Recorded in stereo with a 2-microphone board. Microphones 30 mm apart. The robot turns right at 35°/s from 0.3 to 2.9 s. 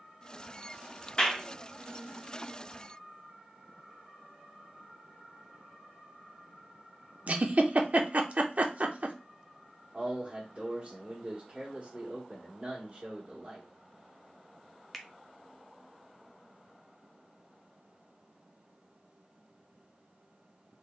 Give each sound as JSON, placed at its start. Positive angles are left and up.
{"t": 1.2, "sound": "a clap", "side_deg": 25, "distance_m": 0.8}
{"t": 7.3, "sound": "a giggle", "side_deg": -50, "distance_m": 0.5}
{"t": 9.9, "sound": "a man speaking", "side_deg": -30, "distance_m": 1.1}
{"t": 14.9, "sound": "a finger snap", "side_deg": 5, "distance_m": 0.6}